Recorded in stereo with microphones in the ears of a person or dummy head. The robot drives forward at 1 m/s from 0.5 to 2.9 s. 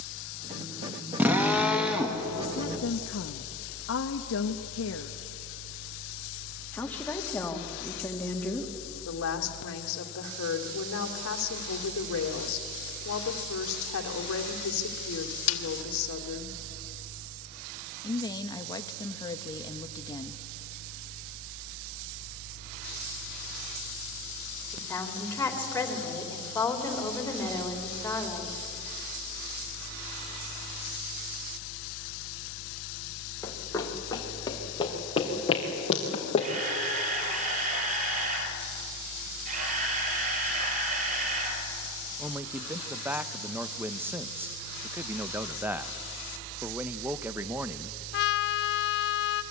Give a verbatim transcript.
Let them come. I don't care. How should I tell? Returned Andrew. The last ranks of the herd were now passing over the rails, while the first had already disappeared below the southern. In vain I wiped them hurriedly and looked again. We found some tracks presently and followed them over the meadow in the starlight. Only he'd been to the back of the north wind since. There could be no doubt of that. For when he woke every morning,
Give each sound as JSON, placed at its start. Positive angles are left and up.
{"t": 1.2, "sound": "a drill", "side_deg": -10, "distance_m": 1.6}
{"t": 2.5, "sound": "a woman speaking", "side_deg": 75, "distance_m": 1.4}
{"t": 6.7, "sound": "a woman speaking", "side_deg": 5, "distance_m": 2.5}
{"t": 9.1, "sound": "a woman speaking", "side_deg": 85, "distance_m": 2.5}
{"t": 15.5, "sound": "a snare drum", "side_deg": 90, "distance_m": 2.5}
{"t": 18.0, "sound": "a woman speaking", "side_deg": 25, "distance_m": 1.3}
{"t": 24.7, "sound": "a woman speaking", "side_deg": 10, "distance_m": 3.5}
{"t": 33.4, "sound": "running footsteps", "side_deg": 15, "distance_m": 4.0}
{"t": 36.4, "sound": "a camera shutter", "side_deg": -40, "distance_m": 6.5}
{"t": 42.2, "sound": "a man speaking", "side_deg": -10, "distance_m": 0.8}
{"t": 48.1, "sound": "a trumpet", "side_deg": 65, "distance_m": 1.1}